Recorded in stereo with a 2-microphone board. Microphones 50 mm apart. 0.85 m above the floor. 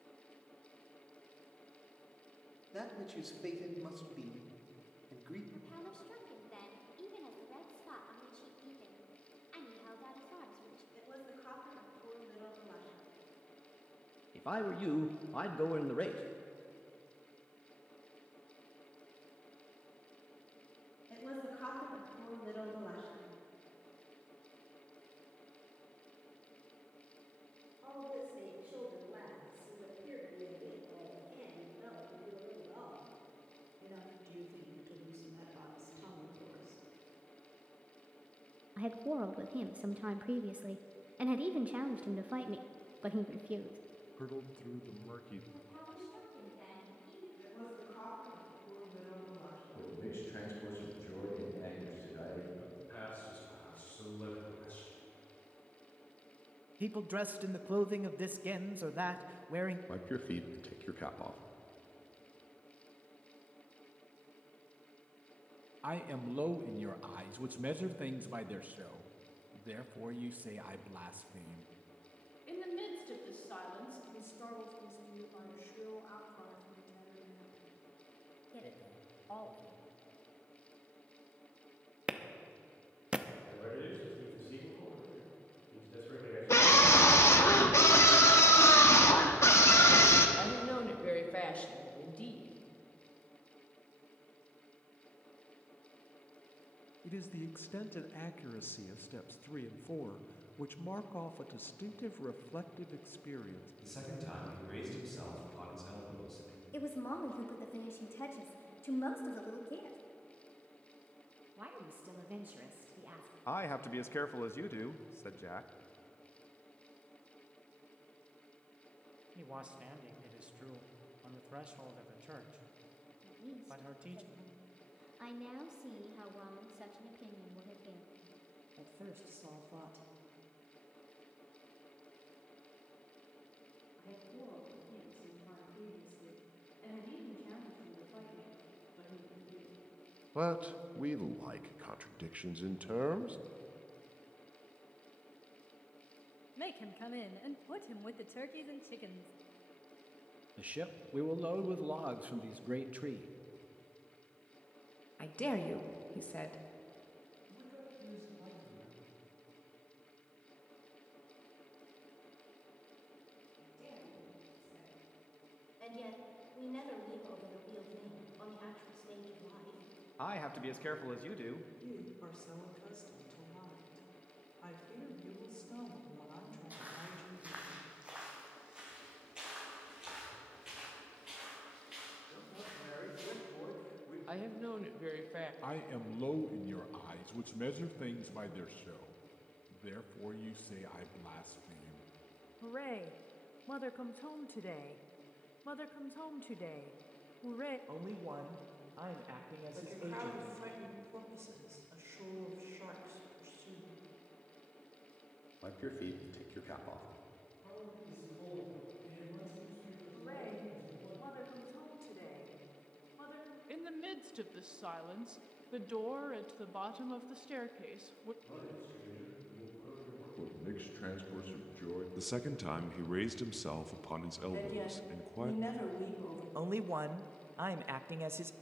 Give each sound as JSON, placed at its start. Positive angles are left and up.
{"t": 2.7, "sound": "a man speaking", "side_deg": -5, "distance_m": 1.8}
{"t": 5.5, "sound": "a woman speaking", "side_deg": 20, "distance_m": 1.9}
{"t": 10.9, "sound": "a woman speaking", "side_deg": 25, "distance_m": 3.0}
{"t": 14.3, "sound": "a man speaking", "side_deg": 25, "distance_m": 0.6}
{"t": 21.1, "sound": "a woman speaking", "side_deg": 35, "distance_m": 2.0}
{"t": 27.8, "sound": "a woman speaking", "side_deg": -40, "distance_m": 2.5}
{"t": 33.8, "sound": "a woman speaking", "side_deg": -75, "distance_m": 2.5}
{"t": 38.8, "sound": "a woman speaking", "side_deg": -30, "distance_m": 0.6}
{"t": 44.2, "sound": "a man speaking", "side_deg": 25, "distance_m": 0.9}
{"t": 45.5, "sound": "a woman speaking", "side_deg": 10, "distance_m": 6.5}
{"t": 47.4, "sound": "a woman speaking", "side_deg": 80, "distance_m": 6.0}
{"t": 49.8, "sound": "a man speaking", "side_deg": 65, "distance_m": 5.0}
{"t": 52.6, "sound": "a man speaking", "side_deg": 40, "distance_m": 3.5}
{"t": 56.8, "sound": "a man speaking", "side_deg": -35, "distance_m": 0.6}
{"t": 59.9, "sound": "a man speaking", "side_deg": 30, "distance_m": 0.7}
{"t": 65.8, "sound": "a man speaking", "side_deg": -35, "distance_m": 0.7}
{"t": 72.5, "sound": "a woman speaking", "side_deg": 30, "distance_m": 2.5}
{"t": 74.1, "sound": "a man speaking", "side_deg": 65, "distance_m": 2.5}
{"t": 78.5, "sound": "a woman speaking", "side_deg": 40, "distance_m": 1.2}
{"t": 82.1, "sound": "a clap", "side_deg": -20, "distance_m": 0.7}
{"t": 83.4, "sound": "a man speaking", "side_deg": 55, "distance_m": 7.0}
{"t": 86.5, "sound": "a scream", "side_deg": 70, "distance_m": 1.3}
{"t": 90.4, "sound": "a woman speaking", "side_deg": 30, "distance_m": 1.5}
{"t": 97.0, "sound": "a man speaking", "side_deg": 45, "distance_m": 0.7}
{"t": 103.8, "sound": "a man speaking", "side_deg": 10, "distance_m": 5.0}
{"t": 106.7, "sound": "a woman speaking", "side_deg": 55, "distance_m": 1.7}
{"t": 111.6, "sound": "a woman speaking", "side_deg": -40, "distance_m": 1.0}
{"t": 113.5, "sound": "a man speaking", "side_deg": 55, "distance_m": 0.6}
{"t": 119.3, "sound": "a man speaking", "side_deg": -25, "distance_m": 1.0}
{"t": 123.2, "sound": "a woman speaking", "side_deg": -15, "distance_m": 1.2}
{"t": 128.8, "sound": "a woman speaking", "side_deg": -50, "distance_m": 0.9}
{"t": 134.0, "sound": "a woman speaking", "side_deg": 45, "distance_m": 2.5}
{"t": 140.3, "sound": "a man speaking", "side_deg": -25, "distance_m": 0.6}
{"t": 146.6, "sound": "a woman speaking", "side_deg": 50, "distance_m": 0.6}
{"t": 150.6, "sound": "a man speaking", "side_deg": -30, "distance_m": 0.7}
{"t": 155.2, "sound": "a woman speaking", "side_deg": 30, "distance_m": 1.0}
{"t": 157.5, "sound": "a man speaking", "side_deg": -75, "distance_m": 4.0}
{"t": 163.6, "sound": "a woman speaking", "side_deg": 5, "distance_m": 7.0}
{"t": 165.8, "sound": "a woman speaking", "side_deg": 20, "distance_m": 3.0}
{"t": 170.2, "sound": "a man speaking", "side_deg": 30, "distance_m": 0.8}
{"t": 171.8, "sound": "a woman speaking", "side_deg": 20, "distance_m": 2.5}
{"t": 176.7, "sound": "footsteps", "side_deg": -35, "distance_m": 2.5}
{"t": 182.3, "sound": "a man speaking", "side_deg": 60, "distance_m": 3.0}
{"t": 184.3, "sound": "a woman speaking", "side_deg": -25, "distance_m": 0.6}
{"t": 185.6, "sound": "a man speaking", "side_deg": 30, "distance_m": 0.7}
{"t": 192.6, "sound": "a woman speaking", "side_deg": 40, "distance_m": 0.6}
{"t": 197.9, "sound": "a man speaking", "side_deg": -65, "distance_m": 0.8}
{"t": 199.8, "sound": "a woman speaking", "side_deg": -70, "distance_m": 2.5}
{"t": 205.6, "sound": "a man speaking", "side_deg": 65, "distance_m": 1.5}
{"t": 207.6, "sound": "a man speaking", "side_deg": 65, "distance_m": 6.5}
{"t": 210.1, "sound": "a woman speaking", "side_deg": 70, "distance_m": 2.5}
{"t": 213.7, "sound": "a woman speaking", "side_deg": -20, "distance_m": 0.6}
{"t": 218.4, "sound": "a man speaking", "side_deg": 55, "distance_m": 6.5}
{"t": 220.4, "sound": "a man speaking", "side_deg": 40, "distance_m": 1.4}
{"t": 222.2, "sound": "a man speaking", "side_deg": 0, "distance_m": 0.6}
{"t": 224.5, "sound": "a woman speaking", "side_deg": 70, "distance_m": 1.8}
{"t": 226.6, "sound": "a man speaking", "side_deg": -55, "distance_m": 0.5}